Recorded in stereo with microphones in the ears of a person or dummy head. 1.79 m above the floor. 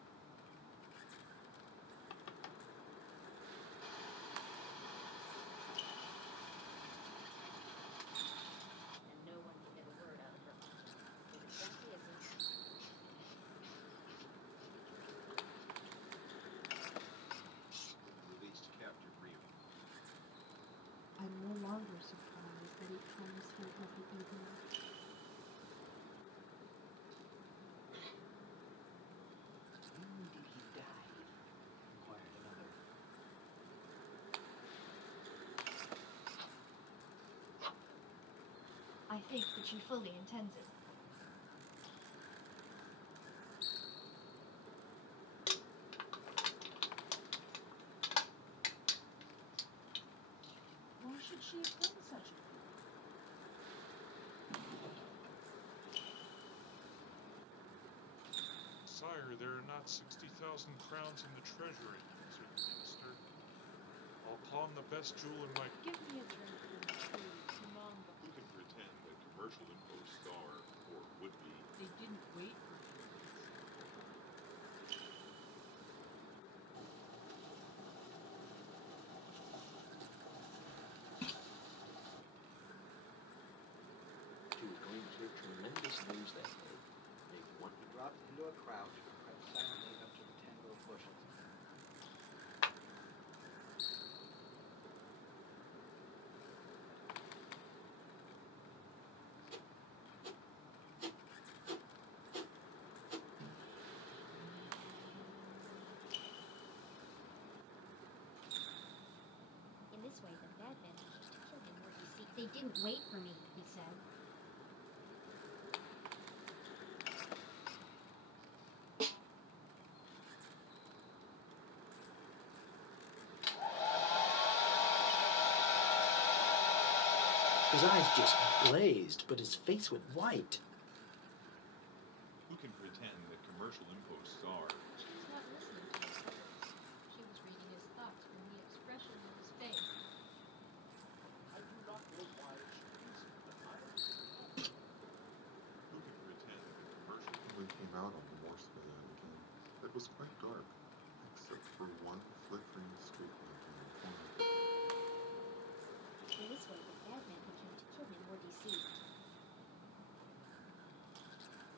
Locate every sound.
2.1 s knocking: 55° left (ahead or behind), 0.6 m
3.8 s crushing: 5° right (ahead or behind), 1.2 m
9.1 s a woman speaking: 10° right (ahead or behind), 1.0 m
11.3 s chewing: 50° left (ahead or behind), 0.7 m
18.0 s a man speaking: 25° right (ahead or behind), 1.1 m
21.2 s a woman speaking: 10° left (ahead or behind), 1.4 m
27.9 s a cough: 60° right (ahead or behind), 1.2 m
29.9 s a man speaking: 15° right (ahead or behind), 1.1 m
36.4 s a zipper: 55° right (ahead or behind), 1.2 m
39.1 s a woman speaking: 10° left (ahead or behind), 1.3 m
45.5 s crumpling: 40° left (ahead or behind), 0.6 m
51.0 s a woman speaking: 10° left (ahead or behind), 1.1 m
54.5 s a drawer: 40° right (ahead or behind), 1.8 m
58.9 s a man speaking: 60° left (ahead or behind), 0.6 m
65.8 s a woman speaking: 5° left (ahead or behind), 0.7 m
68.2 s a man speaking: 5° right (ahead or behind), 0.9 m
71.8 s a woman speaking: 10° left (ahead or behind), 1.4 m
76.7 s boiling: 45° right (ahead or behind), 0.8 m
81.2 s a splash: 10° left (ahead or behind), 1.4 m
84.6 s a man speaking: 20° left (ahead or behind), 0.7 m
87.8 s a man speaking: 10° right (ahead or behind), 0.9 m
92.6 s a clap: 55° left (ahead or behind), 0.7 m
99.5 s a whoosh: 45° right (ahead or behind), 1.4 m
103.4 s a microwave: 45° right (ahead or behind), 0.6 m
109.9 s a woman speaking: 10° left (ahead or behind), 0.6 m
112.4 s a woman speaking: 10° left (ahead or behind), 1.3 m
119.0 s a snare drum: 40° right (ahead or behind), 0.6 m
123.4 s a hair dryer: 10° left (ahead or behind), 1.1 m
127.7 s a man speaking: 45° left (ahead or behind), 0.6 m
132.5 s a man speaking: 50° right (ahead or behind), 0.6 m
134.9 s a woman speaking: 55° right (ahead or behind), 1.5 m
141.5 s a man speaking: 20° right (ahead or behind), 0.9 m
144.6 s a splash: 25° right (ahead or behind), 0.8 m
145.9 s a man speaking: 60° right (ahead or behind), 0.6 m
147.4 s a man speaking: 85° right, 0.7 m
154.4 s a guitar: 60° right (ahead or behind), 1.0 m
156.4 s a woman speaking: 10° left (ahead or behind), 0.8 m